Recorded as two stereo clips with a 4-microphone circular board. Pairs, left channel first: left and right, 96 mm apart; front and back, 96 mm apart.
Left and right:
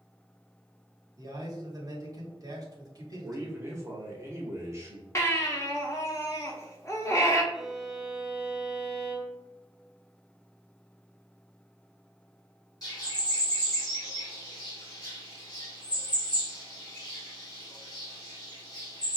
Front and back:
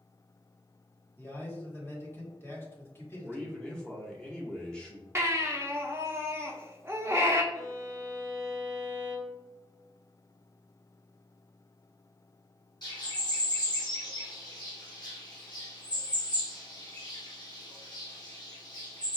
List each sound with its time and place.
1.2 s a man speaking: 60° right, 1.2 m
3.2 s a man speaking: 75° right, 1.2 m
5.2 s a baby crying: 130° left, 0.8 m
7.5 s a violin: straight behind, 0.7 m
12.8 s a bird: 45° left, 1.5 m